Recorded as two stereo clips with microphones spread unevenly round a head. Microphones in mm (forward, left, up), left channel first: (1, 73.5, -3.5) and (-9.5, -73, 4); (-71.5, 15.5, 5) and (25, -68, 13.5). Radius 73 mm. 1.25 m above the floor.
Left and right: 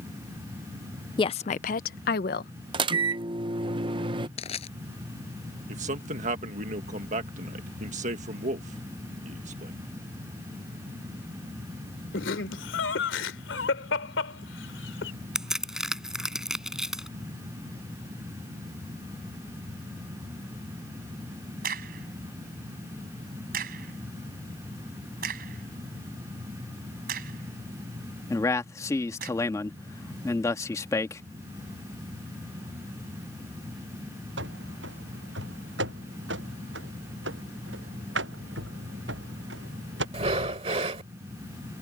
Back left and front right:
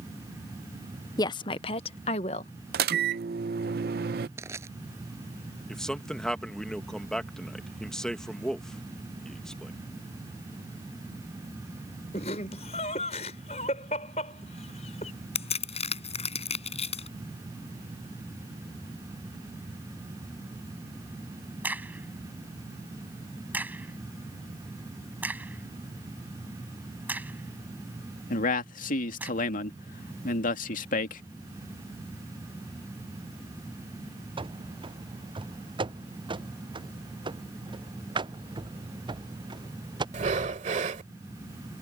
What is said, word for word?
Yes, my pet, I will. If something happened, we no come back tonight. Him safe from Wolf, he explained. And wrath seized Telamon, and thus he spake.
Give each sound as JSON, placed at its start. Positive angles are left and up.
{"t": 1.2, "sound": "a woman speaking", "azimuth_deg": 110}
{"t": 2.7, "sound": "a microwave", "azimuth_deg": -35}
{"t": 4.4, "sound": "crushing", "azimuth_deg": 35}
{"t": 5.7, "sound": "a man speaking", "azimuth_deg": -135}
{"t": 12.1, "sound": "laughter", "azimuth_deg": 85}
{"t": 15.3, "sound": "a crack", "azimuth_deg": 180}
{"t": 21.6, "sound": "a crack", "azimuth_deg": -115}
{"t": 28.3, "sound": "a man speaking", "azimuth_deg": 155}
{"t": 34.4, "sound": "running footsteps", "azimuth_deg": -90}
{"t": 40.1, "sound": "breathing", "azimuth_deg": -50}